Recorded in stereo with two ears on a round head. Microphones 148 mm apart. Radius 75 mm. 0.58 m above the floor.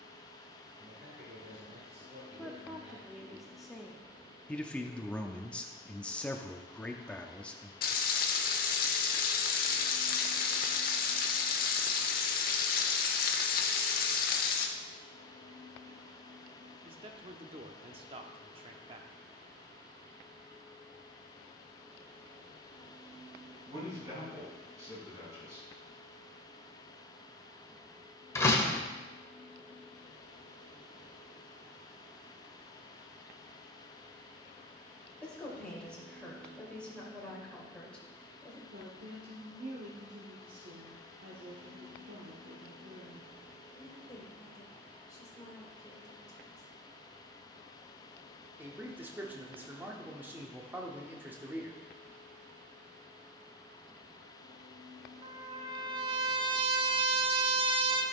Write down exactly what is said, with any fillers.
What prompted the ladies to sing? He defeated the Romans in several great battles and He stepped toward the door, then stopped and shrank back. What is babble? Said the Duchess. Physical pain doesn't hurt, at least not what I call hurt. It felt that he merely continued to stare, as if it were fun for him alone. Nothing, nothing. She smiled a few times. A brief description of this remarkable machine will probably interest the reader.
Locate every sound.
0.8 s a man speaking: 55° right (ahead or behind), 2.5 m
2.4 s a woman speaking: centre (ahead or behind), 0.7 m
4.5 s a man speaking: 5° left (ahead or behind), 0.6 m
7.8 s frying: 60° left (ahead or behind), 1.0 m
16.9 s a man speaking: 30° right (ahead or behind), 0.9 m
23.7 s a man speaking: 20° right (ahead or behind), 4.5 m
28.4 s a door slam: 15° left (ahead or behind), 1.2 m
35.2 s a woman speaking: 5° left (ahead or behind), 2.5 m
38.7 s a woman speaking: 55° right (ahead or behind), 1.3 m
43.8 s a woman speaking: 20° left (ahead or behind), 1.7 m
48.6 s a man speaking: 10° right (ahead or behind), 1.2 m
55.2 s a trumpet: 30° right (ahead or behind), 0.8 m